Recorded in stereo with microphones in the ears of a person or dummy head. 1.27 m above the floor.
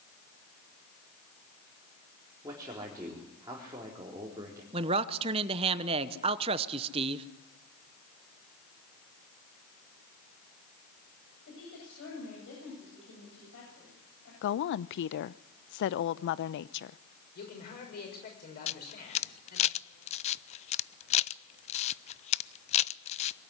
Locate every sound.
2.4 s a man speaking: 20° right (ahead or behind), 4 m
4.7 s a man speaking: 30° right (ahead or behind), 0.8 m
11.5 s a woman speaking: 65° left (ahead or behind), 8.5 m
14.4 s a woman speaking: 65° left (ahead or behind), 0.6 m
17.4 s a man speaking: 55° left (ahead or behind), 6.5 m
18.7 s a camera shutter: 25° left (ahead or behind), 0.5 m